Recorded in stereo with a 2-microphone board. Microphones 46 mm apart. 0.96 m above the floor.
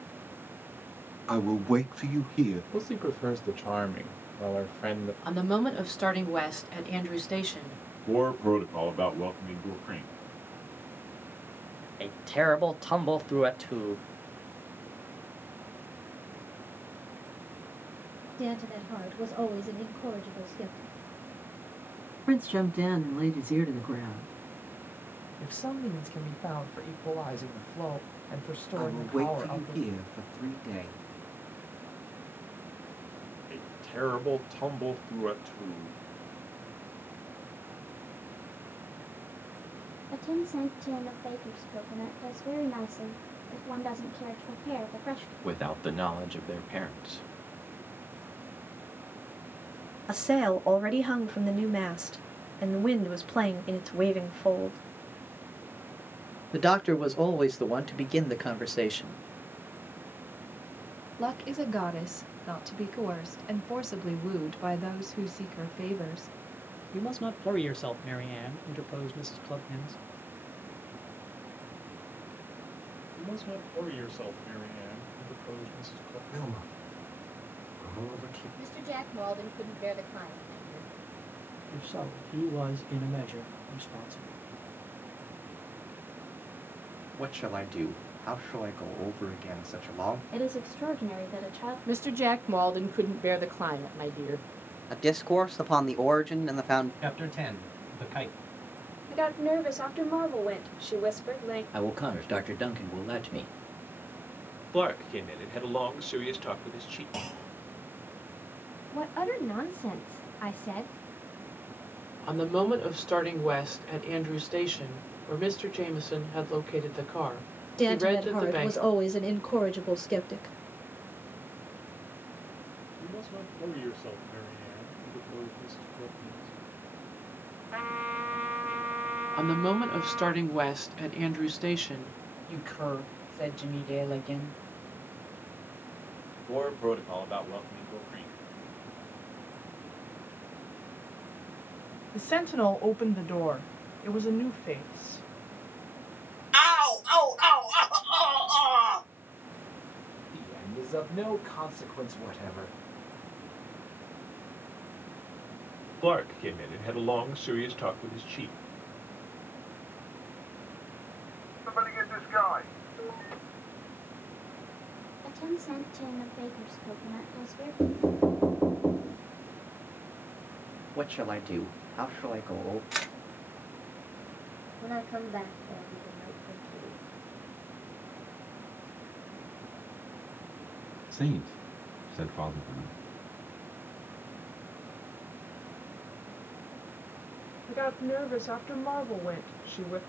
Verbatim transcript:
I will wait for you here. Lucy prefers the charming, while our friend... On the moment of starting west at Andrews Station... Poor protocol about welcoming to a crane. A terrible tumble through a tube. Danton at heart was always an incorrigible skeptic. Prince jumped down and laid his ear to the ground. If some means can be found for equalizing the flow and for storing the power... I will wait for you the... here for three days. A terrible tumble through a tube. A ten cent tin of baker's coconut does very nicely if one doesn't care to prepare the fresh... Without the knowledge of their parents. A sail already hung from the new mast, and the wind was playing in its waving fold. The doctor was always the one to begin the conversation. Luck is a goddess, not to be coerced and forcibly wooed by those who seek her favors. You must not flurry yourself, Mary Ann, interposed Missus Clubkins. You must not flurry yourself, Mary Ann, interposed Missus Clubkins. Wilma. Mister Jack Malden couldn't bear the climate, If so, he was, in a measure, responsible. What shall I do? How shall I go over again such a long... It is extraordinary that a child... Mister Jack Malden couldn't bear the climate, my dear. A discourse upon the origin and the found... Chapter ten. The Kite. I got nervous after Marvel went, she whispered, like... I will come if Doctor Duncan will let me. Clark came in and had a long, serious talk with his chief. What utter nonsense, I said. On the moment of starting west at Andrews Station, where Mister Jameson had located the car, Danton at heart was always an incorrigible skeptic. You must not worry yourself, Mary Ann, interposed Missus Clubkins. On the moment of starting west at Andrews Station, you cur, said Jimmy Dale again. Poor protocol about welcoming to a crane. The sentinel opened the door. It was a new face. Ow! Ow! Ow! Ow! Ow! Ow! The end is of no consequence whatever. Clark came in and had a long, serious talk with his chief. Somebody get this guy. A ten cent tin of baker's coconut does very... What shall I do? How shall I go over? When I come back, there'll be a note from Kitty. Saint, said Father Brown. I got nervous after Marvel went, she whipped.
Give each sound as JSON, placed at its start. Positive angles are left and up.
{"t": 1.3, "sound": "a man speaking", "side_deg": -15, "distance_m": 0.8}
{"t": 2.7, "sound": "a man speaking", "side_deg": 15, "distance_m": 1.2}
{"t": 5.2, "sound": "a woman speaking", "side_deg": 10, "distance_m": 1.3}
{"t": 8.1, "sound": "a man speaking", "side_deg": -15, "distance_m": 1.1}
{"t": 12.0, "sound": "a man speaking", "side_deg": -10, "distance_m": 0.6}
{"t": 18.4, "sound": "a woman speaking", "side_deg": -50, "distance_m": 1.2}
{"t": 22.3, "sound": "a woman speaking", "side_deg": -40, "distance_m": 1.6}
{"t": 25.4, "sound": "a woman speaking", "side_deg": 35, "distance_m": 0.9}
{"t": 28.8, "sound": "a man speaking", "side_deg": -15, "distance_m": 0.9}
{"t": 33.5, "sound": "a man speaking", "side_deg": -15, "distance_m": 0.7}
{"t": 40.1, "sound": "a woman speaking", "side_deg": -30, "distance_m": 1.1}
{"t": 45.4, "sound": "a man speaking", "side_deg": -20, "distance_m": 0.7}
{"t": 50.1, "sound": "a woman speaking", "side_deg": -20, "distance_m": 0.9}
{"t": 56.5, "sound": "a man speaking", "side_deg": 5, "distance_m": 0.7}
{"t": 61.2, "sound": "a woman speaking", "side_deg": -10, "distance_m": 1.0}
{"t": 66.9, "sound": "a man speaking", "side_deg": 15, "distance_m": 0.6}
{"t": 73.1, "sound": "a man speaking", "side_deg": 5, "distance_m": 1.4}
{"t": 76.3, "sound": "a man speaking", "side_deg": -30, "distance_m": 2.0}
{"t": 78.6, "sound": "a woman speaking", "side_deg": -70, "distance_m": 1.1}
{"t": 81.7, "sound": "a man speaking", "side_deg": -40, "distance_m": 1.0}
{"t": 87.2, "sound": "a man speaking", "side_deg": -15, "distance_m": 1.3}
{"t": 90.3, "sound": "a woman speaking", "side_deg": -30, "distance_m": 1.8}
{"t": 91.9, "sound": "a woman speaking", "side_deg": -65, "distance_m": 0.6}
{"t": 94.9, "sound": "a man speaking", "side_deg": 5, "distance_m": 0.5}
{"t": 97.0, "sound": "a man speaking", "side_deg": -20, "distance_m": 2.5}
{"t": 99.1, "sound": "a woman speaking", "side_deg": -10, "distance_m": 2.0}
{"t": 101.7, "sound": "a man speaking", "side_deg": -25, "distance_m": 1.1}
{"t": 104.7, "sound": "a man speaking", "side_deg": 10, "distance_m": 1.0}
{"t": 107.1, "sound": "a clunk", "side_deg": -5, "distance_m": 0.7}
{"t": 108.9, "sound": "a woman speaking", "side_deg": 35, "distance_m": 0.9}
{"t": 112.2, "sound": "a woman speaking", "side_deg": -15, "distance_m": 2.0}
{"t": 117.8, "sound": "a woman speaking", "side_deg": 10, "distance_m": 1.1}
{"t": 123.0, "sound": "a man speaking", "side_deg": 15, "distance_m": 2.0}
{"t": 127.7, "sound": "a trumpet", "side_deg": -35, "distance_m": 0.9}
{"t": 129.3, "sound": "a woman speaking", "side_deg": -10, "distance_m": 0.8}
{"t": 132.5, "sound": "a woman speaking", "side_deg": 0, "distance_m": 2.0}
{"t": 136.5, "sound": "a man speaking", "side_deg": 5, "distance_m": 1.2}
{"t": 142.1, "sound": "a woman speaking", "side_deg": 40, "distance_m": 0.7}
{"t": 146.5, "sound": "a shout", "side_deg": -30, "distance_m": 1.7}
{"t": 150.3, "sound": "a man speaking", "side_deg": 20, "distance_m": 0.9}
{"t": 156.0, "sound": "a man speaking", "side_deg": -25, "distance_m": 2.0}
{"t": 161.7, "sound": "a man speaking", "side_deg": 25, "distance_m": 1.0}
{"t": 165.2, "sound": "a woman speaking", "side_deg": 5, "distance_m": 1.2}
{"t": 167.8, "sound": "knocking", "side_deg": 5, "distance_m": 0.6}
{"t": 170.9, "sound": "a man speaking", "side_deg": -35, "distance_m": 0.9}
{"t": 172.9, "sound": "a camera shutter", "side_deg": -5, "distance_m": 0.8}
{"t": 174.8, "sound": "a woman speaking", "side_deg": -45, "distance_m": 1.0}
{"t": 181.1, "sound": "a man speaking", "side_deg": -25, "distance_m": 2.5}
{"t": 187.7, "sound": "a woman speaking", "side_deg": 55, "distance_m": 0.7}